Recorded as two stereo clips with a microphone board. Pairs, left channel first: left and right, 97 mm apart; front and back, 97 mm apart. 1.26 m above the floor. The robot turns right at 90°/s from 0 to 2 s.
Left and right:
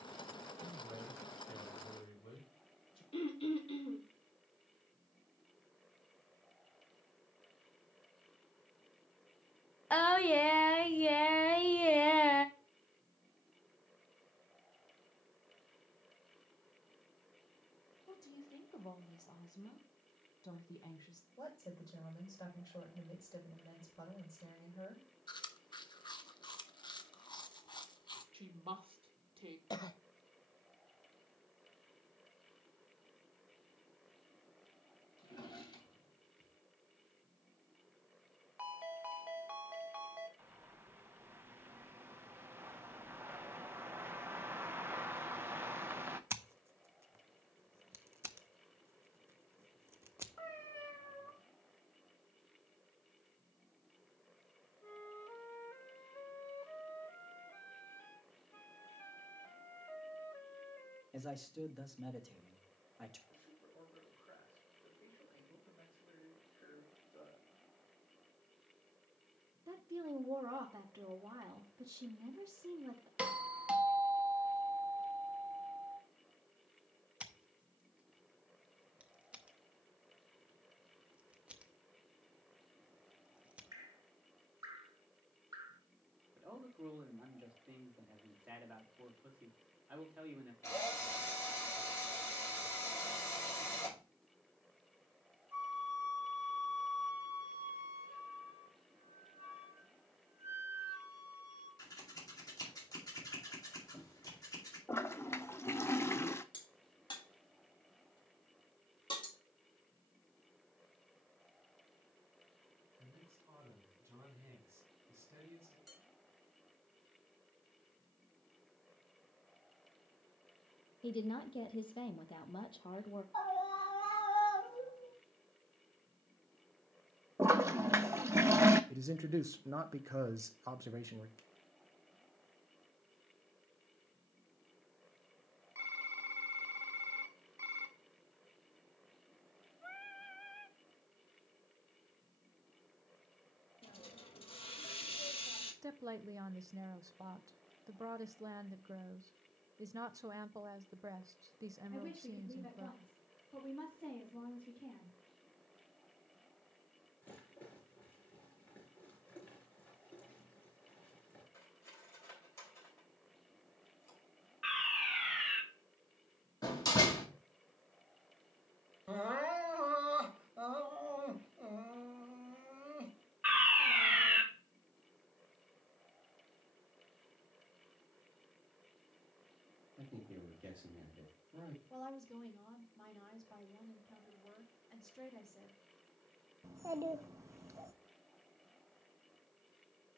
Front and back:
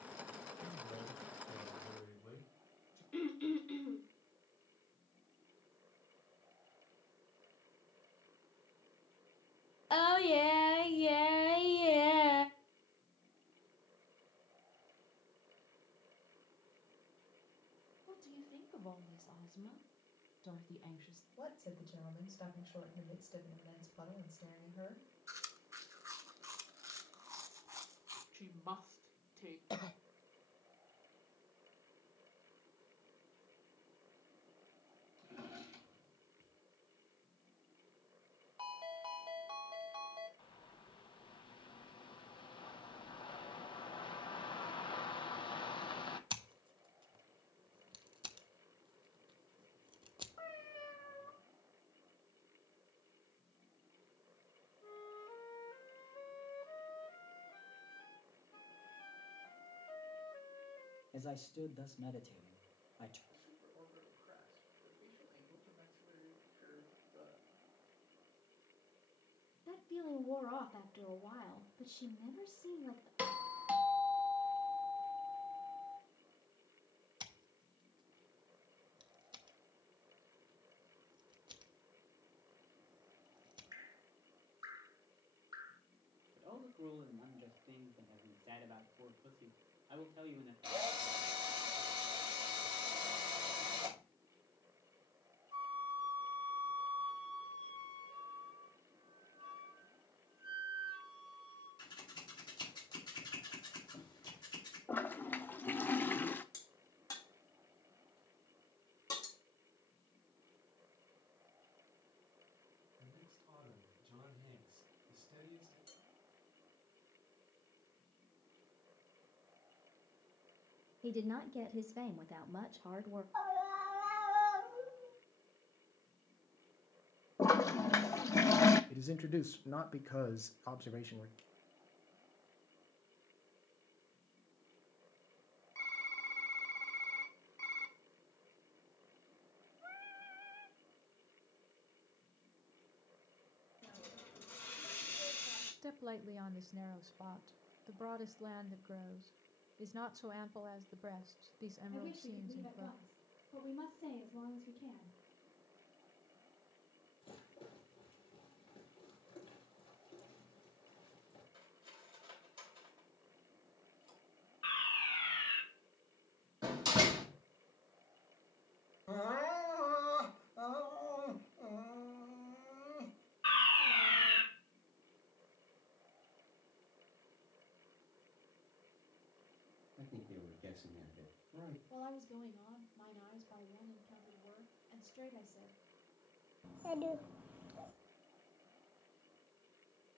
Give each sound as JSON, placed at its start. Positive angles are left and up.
{"t": 0.6, "sound": "a man speaking", "azimuth_deg": -65, "distance_m": 3.5}
{"t": 3.1, "sound": "throat clearing", "azimuth_deg": 75, "distance_m": 2.5}
{"t": 9.9, "sound": "singing", "azimuth_deg": 15, "distance_m": 0.8}
{"t": 18.1, "sound": "a woman speaking", "azimuth_deg": 40, "distance_m": 1.7}
{"t": 21.4, "sound": "a woman speaking", "azimuth_deg": 40, "distance_m": 4.5}
{"t": 25.3, "sound": "chewing", "azimuth_deg": 125, "distance_m": 0.7}
{"t": 28.3, "sound": "a woman speaking", "azimuth_deg": -115, "distance_m": 1.2}
{"t": 29.7, "sound": "a cough", "azimuth_deg": 45, "distance_m": 0.6}
{"t": 35.2, "sound": "a drawer", "azimuth_deg": 130, "distance_m": 2.5}
{"t": 38.6, "sound": "a ringtone", "azimuth_deg": -160, "distance_m": 0.8}
{"t": 40.4, "sound": "a bird", "azimuth_deg": -25, "distance_m": 0.6}
{"t": 46.3, "sound": "scissors", "azimuth_deg": -150, "distance_m": 0.5}
{"t": 50.4, "sound": "a cat meowing", "azimuth_deg": 30, "distance_m": 3.0}
{"t": 54.8, "sound": "a flute", "azimuth_deg": 25, "distance_m": 1.1}
{"t": 61.1, "sound": "a man speaking", "azimuth_deg": 0, "distance_m": 1.7}
{"t": 63.3, "sound": "a man speaking", "azimuth_deg": 160, "distance_m": 4.5}
{"t": 69.7, "sound": "a woman speaking", "azimuth_deg": -35, "distance_m": 1.1}
{"t": 73.2, "sound": "a doorbell", "azimuth_deg": -145, "distance_m": 0.8}
{"t": 77.2, "sound": "scissors", "azimuth_deg": -165, "distance_m": 0.8}
{"t": 83.7, "sound": "dripping", "azimuth_deg": -140, "distance_m": 2.0}
{"t": 86.4, "sound": "a man speaking", "azimuth_deg": -165, "distance_m": 2.5}
{"t": 90.6, "sound": "a drill", "azimuth_deg": 150, "distance_m": 2.5}
{"t": 95.5, "sound": "a flute", "azimuth_deg": -165, "distance_m": 4.5}
{"t": 101.8, "sound": "scissors", "azimuth_deg": 40, "distance_m": 2.5}
{"t": 104.9, "sound": "a toilet flushing", "azimuth_deg": 55, "distance_m": 0.5}
{"t": 106.5, "sound": "a crack", "azimuth_deg": 50, "distance_m": 2.0}
{"t": 113.0, "sound": "a man speaking", "azimuth_deg": -155, "distance_m": 4.0}
{"t": 115.9, "sound": "dishes clattering", "azimuth_deg": 180, "distance_m": 4.5}
{"t": 121.0, "sound": "a woman speaking", "azimuth_deg": 120, "distance_m": 0.9}
{"t": 123.3, "sound": "a scream", "azimuth_deg": 110, "distance_m": 1.6}
{"t": 127.4, "sound": "a toilet flushing", "azimuth_deg": -40, "distance_m": 0.6}
{"t": 128.9, "sound": "a man speaking", "azimuth_deg": -50, "distance_m": 0.6}
{"t": 131.4, "sound": "a finger snap", "azimuth_deg": 145, "distance_m": 1.1}
{"t": 135.8, "sound": "typing on a keyboard", "azimuth_deg": -45, "distance_m": 1.1}
{"t": 139.8, "sound": "singing", "azimuth_deg": 170, "distance_m": 0.6}
{"t": 143.8, "sound": "a hiss", "azimuth_deg": 70, "distance_m": 1.2}
{"t": 145.8, "sound": "a woman speaking", "azimuth_deg": -140, "distance_m": 0.5}
{"t": 151.9, "sound": "a woman speaking", "azimuth_deg": 15, "distance_m": 3.0}
{"t": 157.2, "sound": "a rattle", "azimuth_deg": 15, "distance_m": 4.0}
{"t": 161.5, "sound": "cutlery clinking", "azimuth_deg": 155, "distance_m": 4.0}
{"t": 164.6, "sound": "a fire alarm", "azimuth_deg": -5, "distance_m": 1.6}
{"t": 166.6, "sound": "a door slam", "azimuth_deg": 135, "distance_m": 1.7}
{"t": 169.1, "sound": "crying", "azimuth_deg": -25, "distance_m": 1.2}
{"t": 173.4, "sound": "a fire alarm", "azimuth_deg": -15, "distance_m": 3.0}
{"t": 180.0, "sound": "a man speaking", "azimuth_deg": -165, "distance_m": 2.5}
{"t": 181.9, "sound": "a woman speaking", "azimuth_deg": 5, "distance_m": 2.5}
{"t": 186.6, "sound": "a child speaking", "azimuth_deg": -120, "distance_m": 0.6}